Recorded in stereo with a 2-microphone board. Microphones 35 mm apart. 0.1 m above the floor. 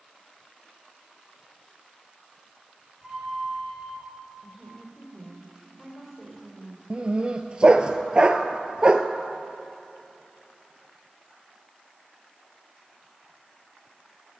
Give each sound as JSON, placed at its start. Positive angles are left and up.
{"t": 3.0, "sound": "a flute", "side_deg": -15, "distance_m": 1.7}
{"t": 4.4, "sound": "a woman speaking", "side_deg": -10, "distance_m": 4.0}
{"t": 6.9, "sound": "a dog barking", "side_deg": -30, "distance_m": 0.8}